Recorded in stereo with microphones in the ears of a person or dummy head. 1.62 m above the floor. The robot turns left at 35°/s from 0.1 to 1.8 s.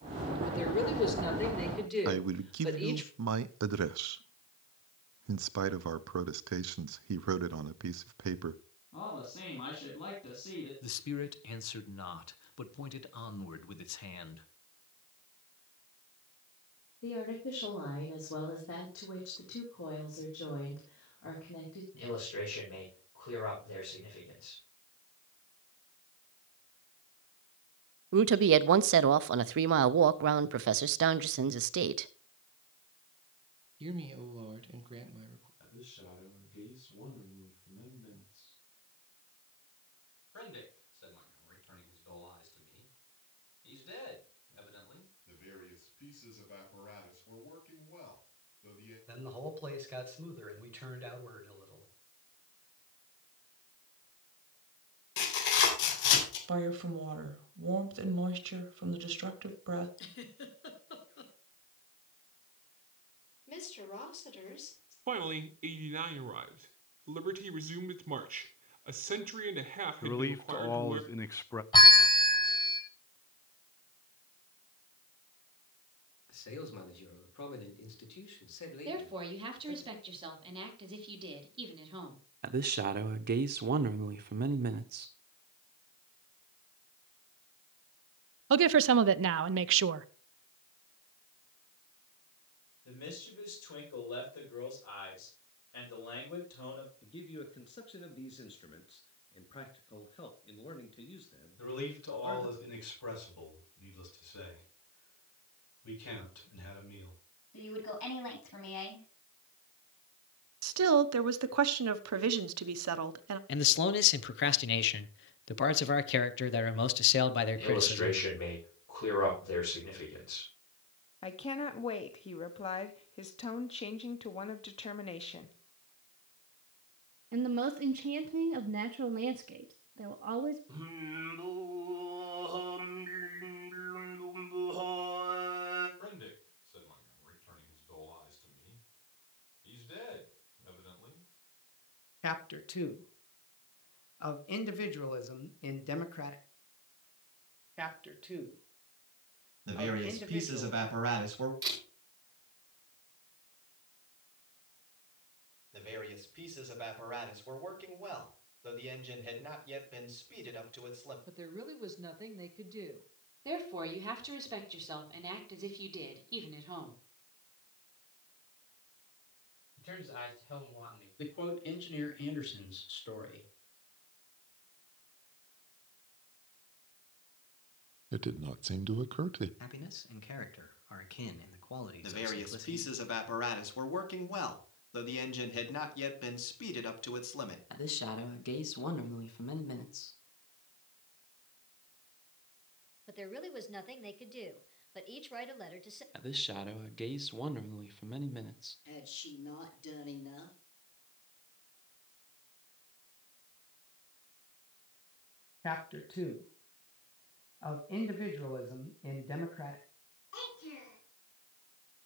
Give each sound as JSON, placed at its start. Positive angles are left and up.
{"t": 0.5, "sound": "a woman speaking", "azimuth_deg": 45, "distance_m": 6.0}
{"t": 2.0, "sound": "a man speaking", "side_deg": -75, "distance_m": 0.6}
{"t": 8.9, "sound": "a man speaking", "side_deg": 40, "distance_m": 3.5}
{"t": 10.8, "sound": "a man speaking", "side_deg": 80, "distance_m": 1.3}
{"t": 17.0, "sound": "a woman speaking", "side_deg": 75, "distance_m": 4.0}
{"t": 21.9, "sound": "a man speaking", "side_deg": 85, "distance_m": 7.5}
{"t": 28.1, "sound": "a woman speaking", "side_deg": -60, "distance_m": 0.6}
{"t": 33.8, "sound": "a man speaking", "side_deg": -30, "distance_m": 1.7}
{"t": 35.6, "sound": "a man speaking", "side_deg": 55, "distance_m": 7.5}
{"t": 40.3, "sound": "a man speaking", "side_deg": 85, "distance_m": 10.0}
{"t": 45.3, "sound": "a man speaking", "side_deg": 50, "distance_m": 9.0}
{"t": 49.1, "sound": "a man speaking", "side_deg": -15, "distance_m": 6.5}
{"t": 55.2, "sound": "tearing paper", "side_deg": 60, "distance_m": 4.0}
{"t": 56.5, "sound": "a woman speaking", "side_deg": -70, "distance_m": 2.5}
{"t": 60.0, "sound": "a giggle", "side_deg": 55, "distance_m": 2.0}
{"t": 63.5, "sound": "a woman speaking", "side_deg": 35, "distance_m": 5.0}
{"t": 65.1, "sound": "a man speaking", "side_deg": -35, "distance_m": 0.9}
{"t": 70.0, "sound": "a man speaking", "side_deg": 15, "distance_m": 0.5}
{"t": 71.7, "sound": "a bell", "side_deg": 20, "distance_m": 1.7}
{"t": 76.3, "sound": "a man speaking", "side_deg": 85, "distance_m": 3.5}
{"t": 78.8, "sound": "a woman speaking", "side_deg": -30, "distance_m": 4.0}
{"t": 82.4, "sound": "a man speaking", "side_deg": -45, "distance_m": 0.9}
{"t": 88.5, "sound": "a woman speaking", "side_deg": -70, "distance_m": 0.7}
{"t": 92.8, "sound": "a man speaking", "side_deg": 75, "distance_m": 7.5}
{"t": 97.0, "sound": "a man speaking", "side_deg": 30, "distance_m": 2.5}
{"t": 101.6, "sound": "a man speaking", "side_deg": 90, "distance_m": 9.5}
{"t": 107.5, "sound": "a woman speaking", "side_deg": 90, "distance_m": 10.0}
{"t": 110.6, "sound": "a woman speaking", "side_deg": -85, "distance_m": 1.0}
{"t": 113.5, "sound": "a man speaking", "side_deg": 60, "distance_m": 1.0}
{"t": 117.5, "sound": "a man speaking", "side_deg": 80, "distance_m": 8.5}
{"t": 121.2, "sound": "a woman speaking", "side_deg": 30, "distance_m": 1.0}
{"t": 127.3, "sound": "a woman speaking", "side_deg": -40, "distance_m": 0.8}
{"t": 130.7, "sound": "singing", "side_deg": -20, "distance_m": 2.0}
{"t": 136.0, "sound": "a man speaking", "side_deg": 70, "distance_m": 8.5}
{"t": 142.2, "sound": "a man speaking", "side_deg": 80, "distance_m": 1.6}
{"t": 147.8, "sound": "a man speaking", "side_deg": -10, "distance_m": 3.0}
{"t": 149.7, "sound": "a man speaking", "side_deg": -75, "distance_m": 2.5}
{"t": 151.6, "sound": "a camera shutter", "side_deg": -20, "distance_m": 6.5}
{"t": 155.7, "sound": "a man speaking", "side_deg": -15, "distance_m": 7.0}
{"t": 161.3, "sound": "a woman speaking", "side_deg": -20, "distance_m": 2.0}
{"t": 163.4, "sound": "a woman speaking", "side_deg": -20, "distance_m": 3.5}
{"t": 169.8, "sound": "a man speaking", "side_deg": 60, "distance_m": 8.5}
{"t": 171.2, "sound": "a man speaking", "side_deg": 60, "distance_m": 5.0}
{"t": 178.1, "sound": "a man speaking", "side_deg": -40, "distance_m": 0.6}
{"t": 179.6, "sound": "a man speaking", "side_deg": 80, "distance_m": 1.7}
{"t": 182.0, "sound": "a man speaking", "side_deg": 70, "distance_m": 2.5}
{"t": 187.7, "sound": "a man speaking", "side_deg": 90, "distance_m": 2.5}
{"t": 193.1, "sound": "a woman speaking", "side_deg": 0, "distance_m": 2.0}
{"t": 196.1, "sound": "a man speaking", "side_deg": 0, "distance_m": 1.4}
{"t": 198.8, "sound": "a man speaking", "side_deg": 60, "distance_m": 4.0}
{"t": 205.6, "sound": "a man speaking", "side_deg": 25, "distance_m": 1.9}
{"t": 210.3, "sound": "a child speaking", "side_deg": 50, "distance_m": 8.5}